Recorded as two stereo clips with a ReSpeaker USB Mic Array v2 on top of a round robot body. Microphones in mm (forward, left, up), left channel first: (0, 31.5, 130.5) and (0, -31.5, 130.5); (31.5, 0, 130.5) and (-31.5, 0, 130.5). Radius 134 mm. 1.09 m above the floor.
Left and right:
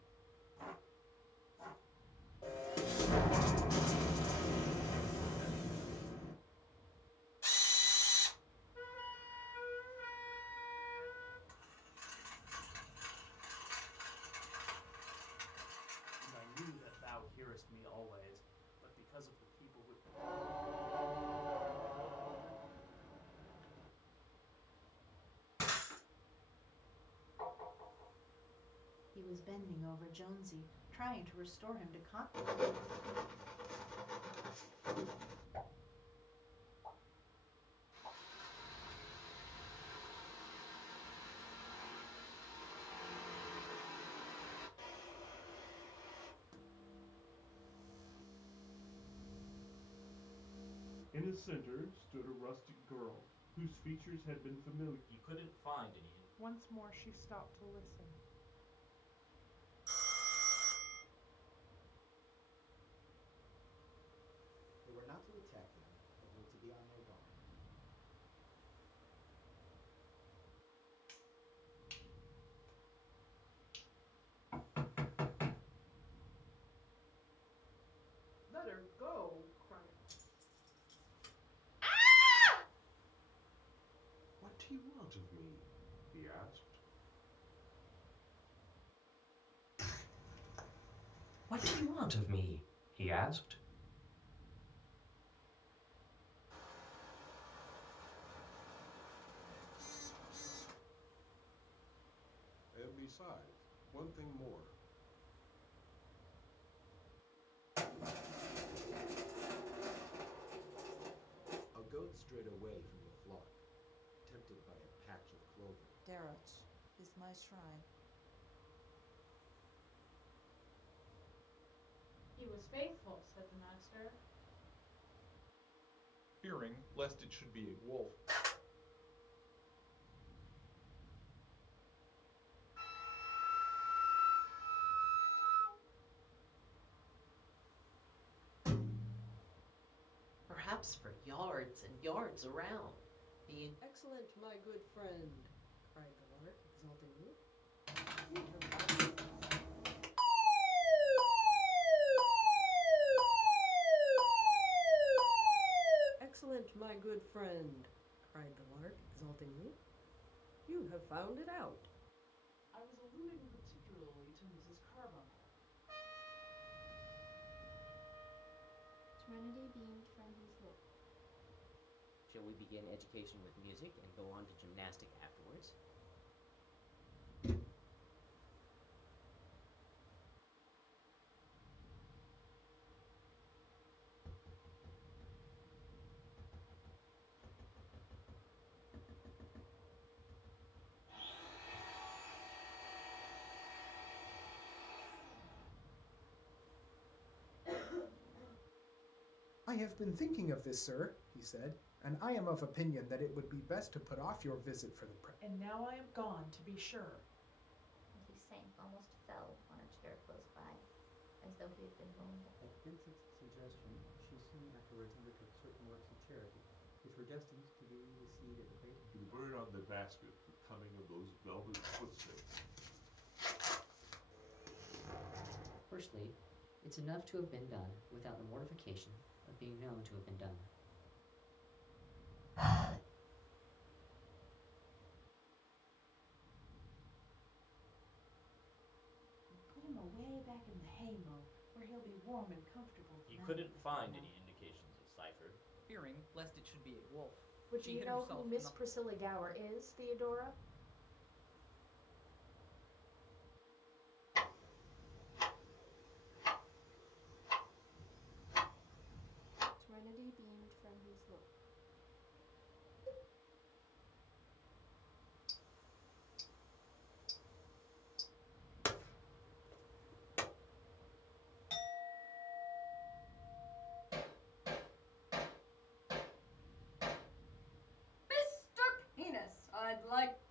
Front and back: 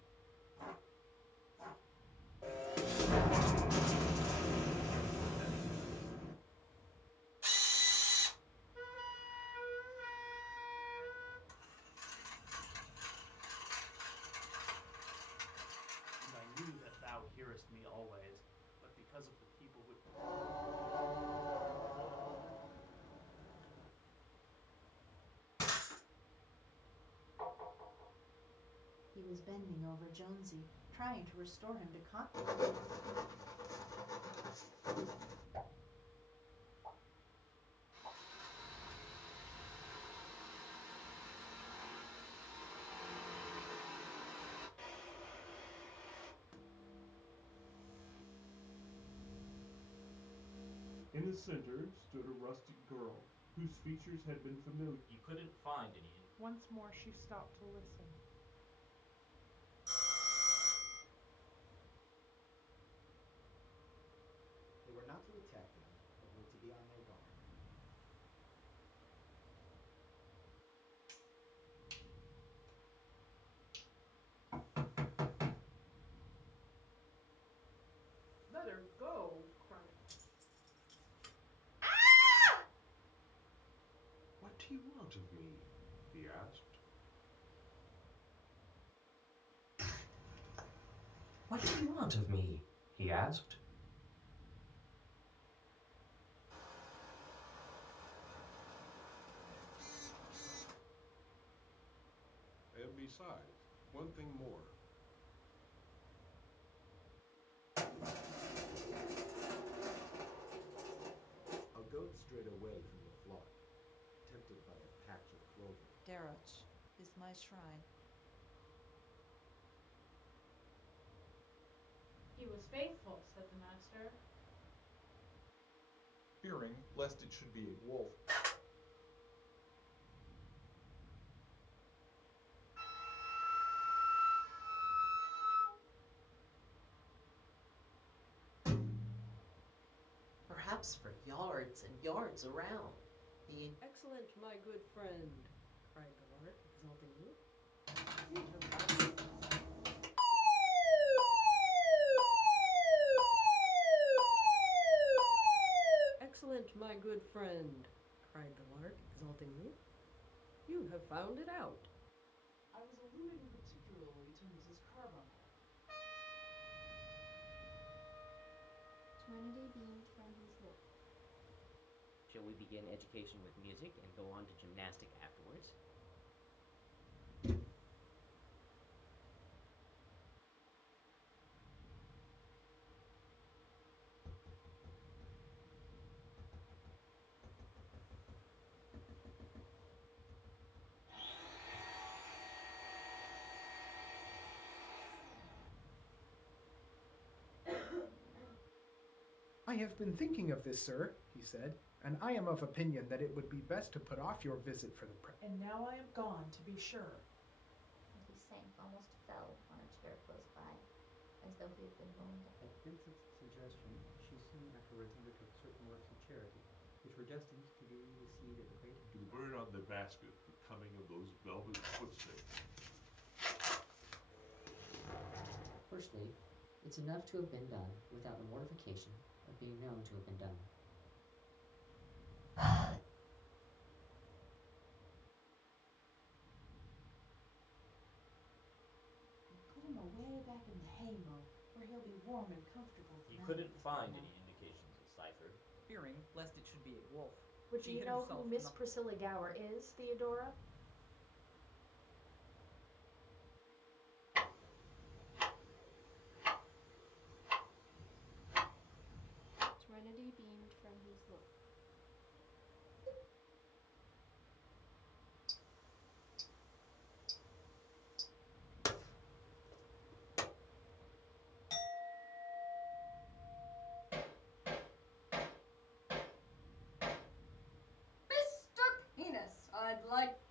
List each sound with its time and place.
0.6 s footsteps: 175° right, 1.4 m; by 1.8 s 80° left, 1.2 m
2.4 s an explosion: 105° left, 0.8 m
7.4 s a drill: 130° left, 1.2 m
8.8 s a flute: 120° left, 0.7 m
11.5 s a dropped coin: 25° right, 0.5 m
16.2 s a man speaking: 115° left, 0.8 m
20.1 s singing: 15° right, 0.6 m
25.6 s breaking glass: 40° left, 1.3 m
27.4 s tapping: 110° left, 1.4 m
29.1 s a woman speaking: 170° right, 0.8 m
32.3 s writing: 15° left, 0.7 m
35.5 s a pop: 155° left, 1.2 m
37.9 s sawing: 120° left, 0.6 m
44.8 s a drawer: 80° left, 0.5 m
46.5 s a microwave: 105° right, 0.7 m
51.1 s a man speaking: 155° left, 0.6 m
55.1 s a man speaking: 105° left, 1.2 m
56.4 s a woman speaking: 135° left, 0.6 m
59.9 s a phone ringing: 170° right, 1.2 m
64.8 s a man speaking: 70° right, 0.7 m
71.1 s a finger snap: 160° left, 0.8 m
74.5 s knocking: 150° left, 0.8 m
78.5 s a woman speaking: 130° left, 1.1 m
80.1 s keys jangling: 90° left, 0.6 m
81.8 s a scream: 160° left, 0.7 m
84.4 s a man speaking: 105° right, 0.7 m
89.8 s a whoosh: 125° left, 1.0 m
91.5 s a man speaking: 170° left, 1.2 m
96.5 s crushing: 150° right, 1.2 m
99.8 s a phone buzzing: 105° left, 0.9 m
102.7 s a man speaking: 75° left, 0.6 m
107.8 s keys jangling: 140° right, 0.5 m
111.7 s a man speaking: 5° left, 0.8 m
116.0 s a woman speaking: 75° right, 0.6 m
122.4 s a woman speaking: 105° left, 1.1 m
126.4 s a man speaking: 15° right, 0.7 m
128.3 s a camera shutter: 120° right, 0.8 m
132.8 s a flute: 130° left, 1.2 m
138.7 s a thud: 135° right, 0.6 m
140.5 s a woman speaking: 155° right, 1.0 m
143.8 s a woman speaking: 65° left, 0.6 m
147.9 s typing on a keyboard: 170° right, 0.5 m
150.2 s a fire alarm: 25° right, 1.6 m
156.2 s a woman speaking: 125° right, 0.6 m
162.7 s a woman speaking: 160° right, 1.2 m
165.9 s a trumpet: 90° right, 1.2 m
169.2 s a woman speaking: 175° right, 1.3 m
172.3 s a man speaking: 55° left, 0.5 m
177.4 s a thud: 155° left, 1.4 m
184.2 s tapping: 170° left, 1.2 m
191.1 s a blender: 130° left, 1.2 m
197.7 s a cough: 115° left, 0.7 m
199.7 s a man speaking: 70° left, 0.5 m
205.4 s a woman speaking: 165° right, 1.2 m
208.1 s a woman speaking: 165° right, 1.1 m
212.6 s a man speaking: 75° right, 0.9 m
219.1 s a man speaking: 95° right, 1.0 m
221.7 s a zipper: 80° left, 0.6 m
224.3 s an explosion: 55° right, 0.6 m
225.9 s a man speaking: 170° right, 0.8 m
232.6 s breathing: 170° right, 1.5 m
239.5 s a woman speaking: 155° right, 1.0 m
243.3 s a man speaking: 10° left, 0.7 m
245.9 s a man speaking: 150° right, 0.6 m
247.7 s a woman speaking: 130° right, 0.7 m
254.3 s ticking: 110° left, 0.9 m
259.8 s a woman speaking: 110° right, 0.6 m
263.1 s a cowbell: 175° right, 0.6 m
265.5 s ticking: 175° left, 1.1 m
268.9 s hammering: 35° left, 0.7 m
271.7 s a clink: 25° left, 1.0 m
274.1 s hammering: 120° right, 0.8 m
278.3 s a shout: 35° left, 0.7 m